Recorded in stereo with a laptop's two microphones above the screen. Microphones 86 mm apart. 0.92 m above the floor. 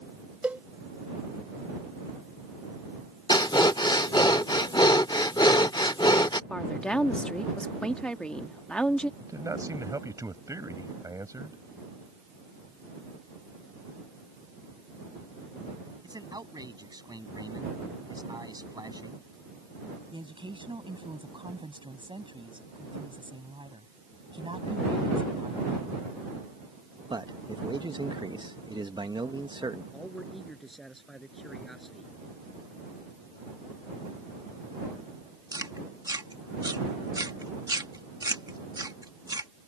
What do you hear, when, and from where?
0.4 s a cowbell: 20° right (ahead or behind)
3.3 s breathing: 60° left (ahead or behind)
6.5 s a woman speaking: 10° left (ahead or behind)
9.2 s a man speaking: 40° right (ahead or behind)
16.0 s a man speaking: 50° right (ahead or behind)
20.1 s a woman speaking: 75° right (ahead or behind)
27.1 s a man speaking: 60° right (ahead or behind)
29.9 s a man speaking: 5° left (ahead or behind)
35.5 s chewing: 50° right (ahead or behind)